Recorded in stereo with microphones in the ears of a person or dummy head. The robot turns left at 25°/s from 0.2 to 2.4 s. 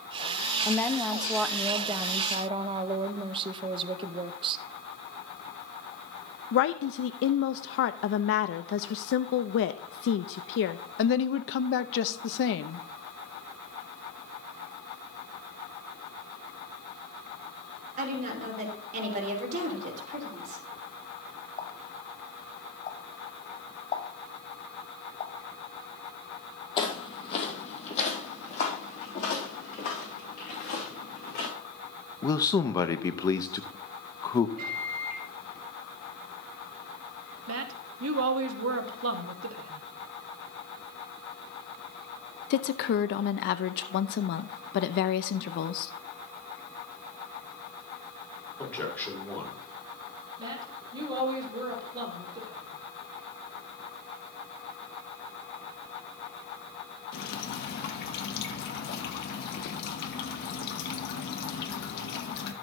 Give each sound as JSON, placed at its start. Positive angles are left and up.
{"t": 0.6, "sound": "a woman speaking", "azimuth_deg": 10, "distance_m": 0.7}
{"t": 6.5, "sound": "a woman speaking", "side_deg": 75, "distance_m": 0.5}
{"t": 11.0, "sound": "a woman speaking", "side_deg": 65, "distance_m": 0.6}
{"t": 18.0, "sound": "a woman speaking", "side_deg": -50, "distance_m": 3.0}
{"t": 21.6, "sound": "a pop", "side_deg": 40, "distance_m": 2.0}
{"t": 26.8, "sound": "footsteps", "side_deg": 25, "distance_m": 2.5}
{"t": 32.2, "sound": "a man speaking", "side_deg": 25, "distance_m": 0.6}
{"t": 34.6, "sound": "a microwave", "side_deg": -55, "distance_m": 3.5}
{"t": 37.5, "sound": "a woman speaking", "side_deg": -75, "distance_m": 1.0}
{"t": 42.5, "sound": "a woman speaking", "side_deg": 60, "distance_m": 0.6}
{"t": 48.6, "sound": "a man speaking", "side_deg": 10, "distance_m": 3.5}
{"t": 50.4, "sound": "a woman speaking", "side_deg": -30, "distance_m": 3.0}
{"t": 57.1, "sound": "dripping", "side_deg": 55, "distance_m": 1.3}